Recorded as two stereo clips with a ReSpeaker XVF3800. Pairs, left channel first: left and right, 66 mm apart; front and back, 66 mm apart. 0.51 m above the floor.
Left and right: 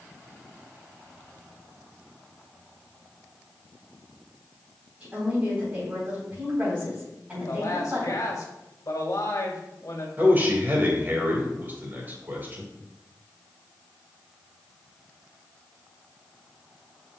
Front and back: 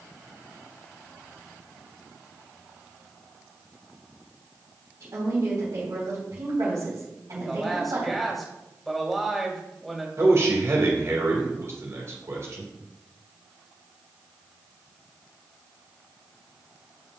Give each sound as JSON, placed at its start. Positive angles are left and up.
{"t": 5.0, "sound": "a woman speaking", "azimuth_deg": -160, "distance_m": 3.0}
{"t": 7.3, "sound": "a woman speaking", "azimuth_deg": 95, "distance_m": 1.9}
{"t": 10.2, "sound": "a man speaking", "azimuth_deg": -145, "distance_m": 2.5}